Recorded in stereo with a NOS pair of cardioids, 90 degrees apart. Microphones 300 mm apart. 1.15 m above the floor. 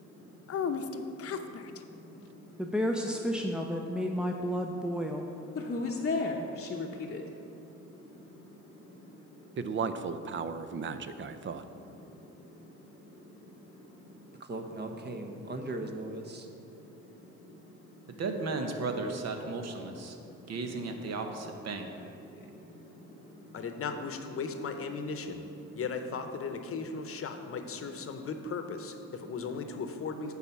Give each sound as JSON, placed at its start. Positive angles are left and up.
{"t": 0.5, "sound": "a woman speaking", "azimuth_deg": 50, "distance_m": 0.8}
{"t": 2.6, "sound": "a woman speaking", "azimuth_deg": -5, "distance_m": 0.5}
{"t": 5.5, "sound": "a woman speaking", "azimuth_deg": 35, "distance_m": 0.8}
{"t": 9.6, "sound": "a man speaking", "azimuth_deg": -40, "distance_m": 0.6}
{"t": 14.3, "sound": "a man speaking", "azimuth_deg": -35, "distance_m": 1.0}
{"t": 18.1, "sound": "a man speaking", "azimuth_deg": -60, "distance_m": 1.1}
{"t": 23.5, "sound": "a man speaking", "azimuth_deg": 50, "distance_m": 0.9}